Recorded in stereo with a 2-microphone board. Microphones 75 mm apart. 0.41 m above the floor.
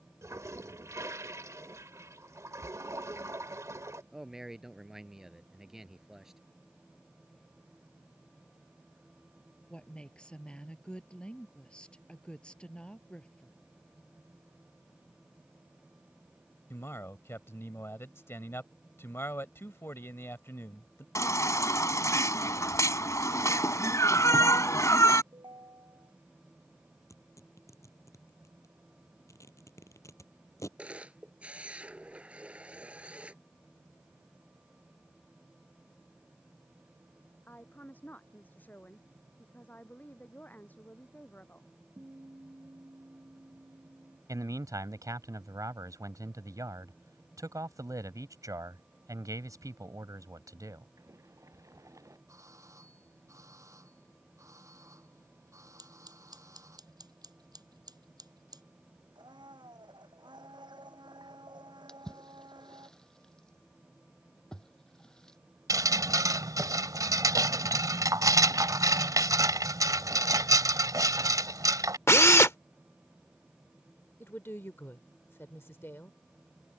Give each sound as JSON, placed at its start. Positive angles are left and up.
{"t": 0.2, "sound": "a toilet flushing", "side_deg": -45}
{"t": 4.1, "sound": "a man speaking", "side_deg": -5}
{"t": 9.7, "sound": "a woman speaking", "side_deg": 15}
{"t": 16.7, "sound": "a man speaking", "side_deg": 35}
{"t": 21.1, "sound": "a baby crying", "side_deg": 45}
{"t": 25.3, "sound": "a ringtone", "side_deg": -70}
{"t": 27.1, "sound": "tearing paper", "side_deg": 40}
{"t": 30.8, "sound": "a camera shutter", "side_deg": -15}
{"t": 37.5, "sound": "a woman speaking", "side_deg": 20}
{"t": 42.0, "sound": "a guitar", "side_deg": -35}
{"t": 44.3, "sound": "a man speaking", "side_deg": -50}
{"t": 51.0, "sound": "boiling", "side_deg": -45}
{"t": 52.3, "sound": "a doorbell", "side_deg": -45}
{"t": 55.8, "sound": "scissors", "side_deg": -65}
{"t": 59.1, "sound": "a blender", "side_deg": -75}
{"t": 61.9, "sound": "a splash", "side_deg": 10}
{"t": 65.7, "sound": "dripping", "side_deg": -50}
{"t": 72.1, "sound": "a drill", "side_deg": 35}
{"t": 74.2, "sound": "a woman speaking", "side_deg": 30}